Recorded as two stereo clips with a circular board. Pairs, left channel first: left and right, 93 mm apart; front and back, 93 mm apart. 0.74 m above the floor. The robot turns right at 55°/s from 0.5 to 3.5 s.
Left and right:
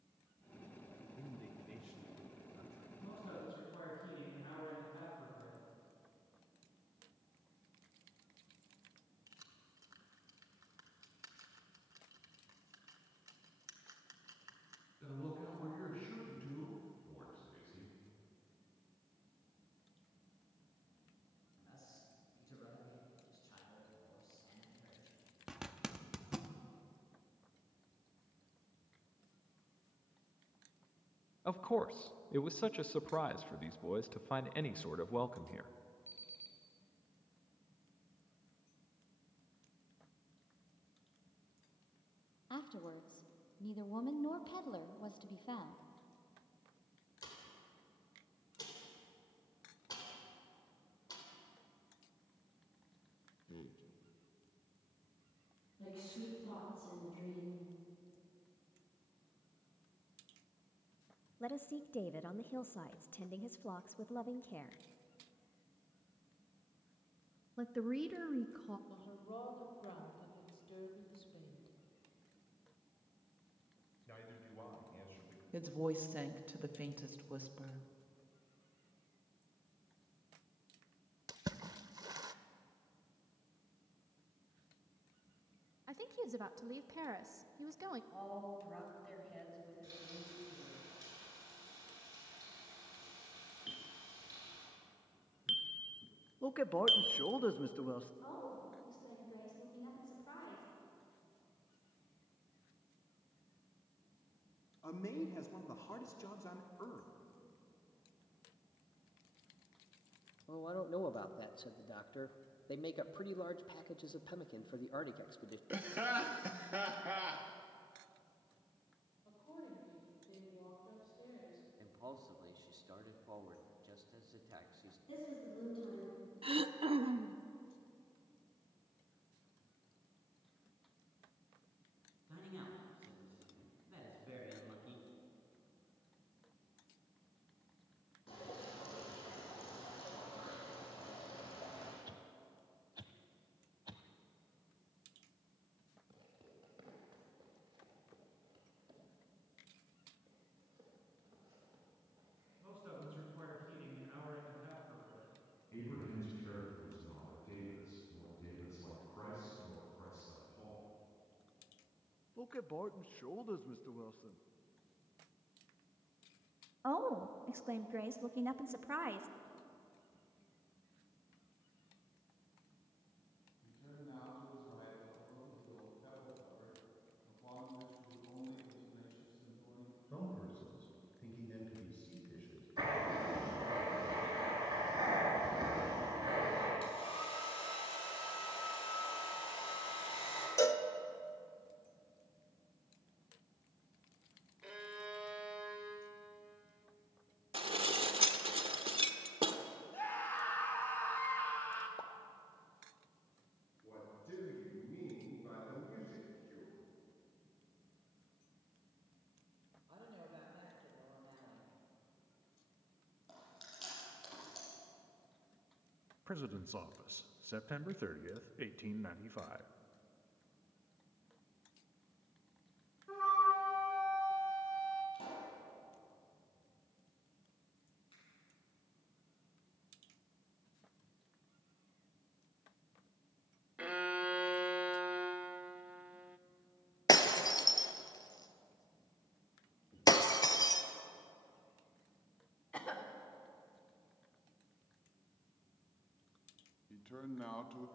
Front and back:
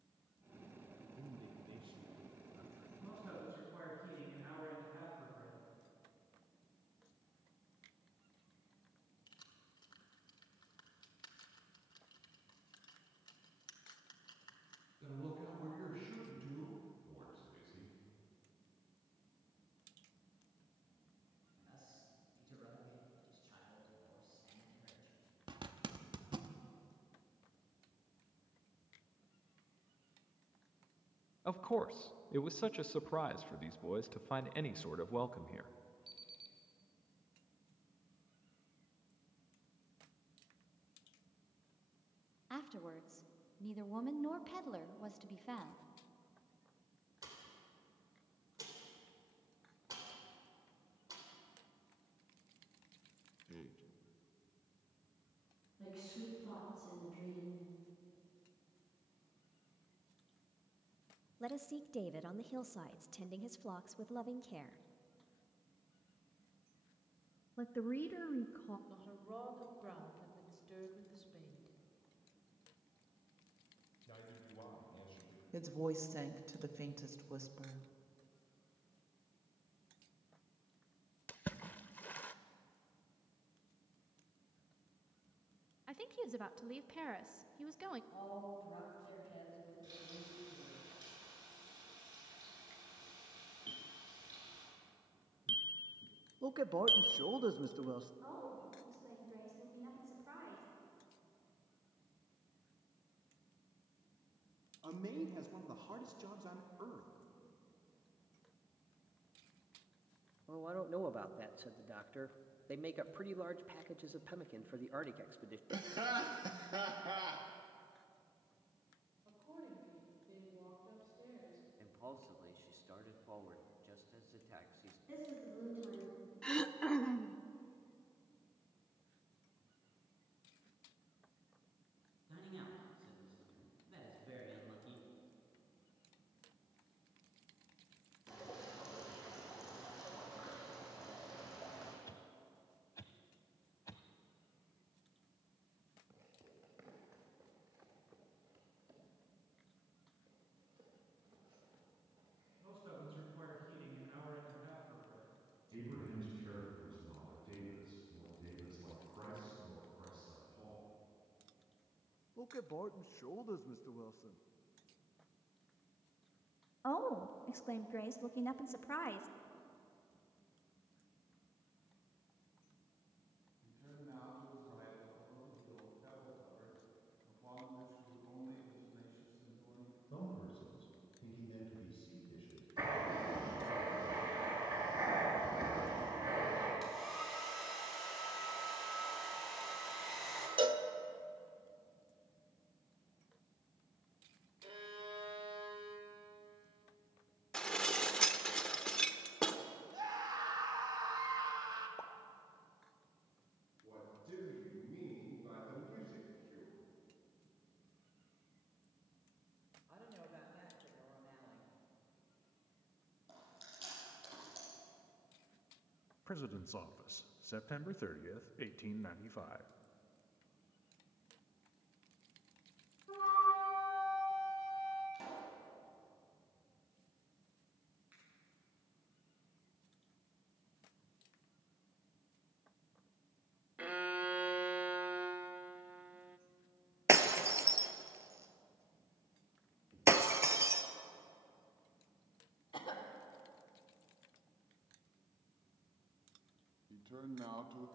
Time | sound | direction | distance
1.2 | a man speaking | 145° left | 1.6 m
3.0 | a man speaking | 85° left | 7.5 m
9.3 | keys jangling | 35° right | 1.6 m
15.0 | a man speaking | 165° left | 9 m
21.6 | a man speaking | 140° left | 7.5 m
25.5 | a zipper | 170° right | 0.9 m
31.4 | a man speaking | 45° left | 0.6 m
36.1 | an alarm clock | 155° left | 1.9 m
42.5 | a woman speaking | 85° left | 0.9 m
47.2 | a pop | 135° left | 3.5 m
53.5 | a man speaking | 100° left | 1.1 m
55.8 | a woman speaking | 90° left | 10 m
61.4 | a woman speaking | 85° left | 0.6 m
67.6 | a woman speaking | 15° right | 0.7 m
68.9 | a woman speaking | 95° left | 2.5 m
74.1 | a man speaking | 25° left | 3.5 m
75.5 | a woman speaking | 145° right | 1.1 m
81.3 | a splash | 65° right | 0.5 m
85.9 | a woman speaking | 105° right | 0.7 m
88.1 | a woman speaking | 10° left | 6 m
89.8 | frying | 145° right | 9.5 m
93.7 | a bell | 175° right | 1.7 m
96.4 | a man speaking | 160° left | 0.7 m
98.2 | a woman speaking | 125° left | 3 m
104.8 | a man speaking | 140° left | 1.4 m
110.5 | a man speaking | 110° left | 0.8 m
115.7 | laughter | 155° right | 0.9 m
119.2 | a woman speaking | 135° left | 4 m
121.8 | a man speaking | 125° right | 1.7 m
125.1 | a woman speaking | 110° left | 8 m
126.4 | throat clearing | 80° right | 0.7 m
132.3 | a man speaking | 160° right | 6.5 m
138.3 | dripping | 95° left | 5.5 m
142.1 | a whoosh | 55° right | 1.0 m
146.1 | footsteps | 120° right | 5 m
152.6 | a man speaking | 165° right | 9.5 m
155.7 | a man speaking | 145° left | 8 m
162.4 | a man speaking | 25° left | 0.5 m
166.8 | a woman speaking | 45° right | 1.0 m
173.6 | a man speaking | 120° left | 4.5 m
180.1 | a man speaking | 20° left | 9 m
182.8 | writing | 140° right | 6 m
186.8 | a hair dryer | 90° left | 5 m
190.6 | a cowbell | 150° left | 0.9 m
194.6 | a violin | 170° right | 1.7 m
197.5 | dishes clattering | 85° right | 1.1 m
199.9 | a scream | 155° left | 1.8 m
202.0 | a pop | 60° left | 0.9 m
203.8 | a man speaking | 160° left | 10 m
209.9 | a woman speaking | 115° right | 2.5 m
213.3 | chewing | straight behind | 6.5 m
216.3 | a man speaking | 45° right | 0.6 m
223.1 | a flute | 10° left | 7 m
225.1 | a pop | 95° left | 5 m
228.1 | a finger snap | 105° left | 8.5 m
233.8 | a violin | 140° right | 0.7 m
237.1 | breaking glass | 125° left | 1.2 m
242.7 | a cough | 15° left | 2.5 m
246.9 | a man speaking | 170° left | 1.3 m